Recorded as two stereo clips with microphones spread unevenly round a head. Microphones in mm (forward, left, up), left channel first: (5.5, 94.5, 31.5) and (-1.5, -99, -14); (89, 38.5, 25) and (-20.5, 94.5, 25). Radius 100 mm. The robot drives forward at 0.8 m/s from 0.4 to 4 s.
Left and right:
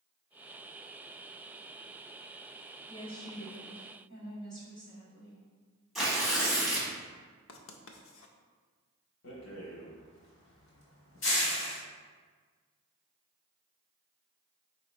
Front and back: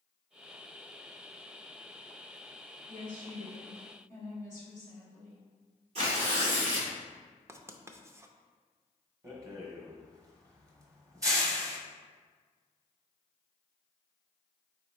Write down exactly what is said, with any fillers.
Yes, you did, and I miss her sadly. Okay.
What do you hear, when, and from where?
2.9 s a woman speaking: 150° left, 2.0 m; by 5.4 s 160° left, 3 m
6.0 s tearing paper: 170° left, 1.3 m
7.5 s writing: 85° left, 0.5 m
9.2 s a rattle: 90° left, 1.2 m